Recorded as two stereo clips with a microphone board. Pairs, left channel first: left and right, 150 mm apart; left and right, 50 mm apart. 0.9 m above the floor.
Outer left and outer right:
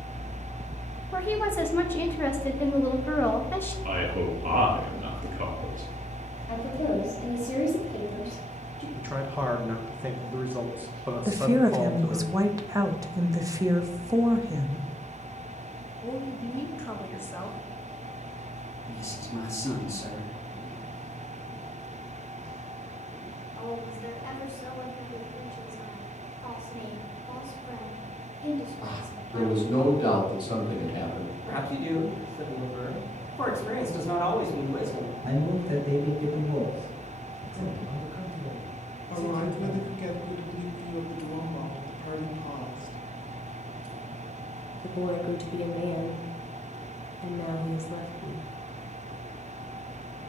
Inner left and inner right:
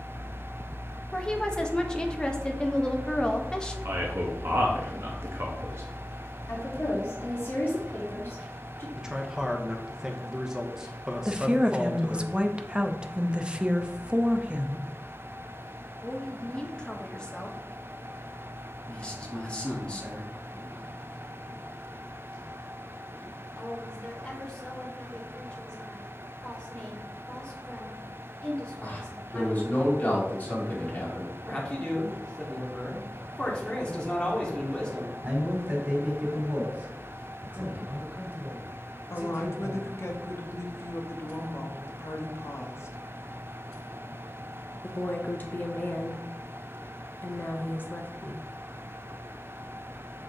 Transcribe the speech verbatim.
For he was as much interested in the little girl as she... I hope I am not the cause. I propose, in a series of papers... We tried hard not to think of the results of us. The fear of him was wiped out in the fear for him. Oh, you need to trouble yourself. This is my son, sir. Oh, was there ever someone who could preach his mind? False name, false friend, indiscretion. There was no doubt that something had happened. Perhaps you do, said the little bird. For experience does not always mean wisdom. I move that they be given wolves. Arrived where they could get a good view of the Duomo, the party paused. The boy grew to be a man, and now he has left me.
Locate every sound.
1.1 s a woman speaking: 15° left (ahead or behind), 1.0 m
3.9 s a man speaking: 65° right (ahead or behind), 0.9 m
6.5 s a woman speaking: 50° left (ahead or behind), 1.6 m
9.0 s a man speaking: 10° right (ahead or behind), 0.9 m
11.2 s a woman speaking: 25° right (ahead or behind), 0.7 m
16.0 s a woman speaking: 15° left (ahead or behind), 1.0 m
18.9 s a man speaking: 20° left (ahead or behind), 1.5 m
23.6 s a woman speaking: 15° left (ahead or behind), 3 m
28.8 s a man speaking: 30° left (ahead or behind), 2.5 m
31.4 s a man speaking: 20° left (ahead or behind), 2 m
35.2 s a man speaking: 45° right (ahead or behind), 2.5 m
37.5 s a man speaking: 40° right (ahead or behind), 2.5 m
39.1 s a woman speaking: 70° left (ahead or behind), 1.2 m
44.8 s a woman speaking: 45° left (ahead or behind), 0.6 m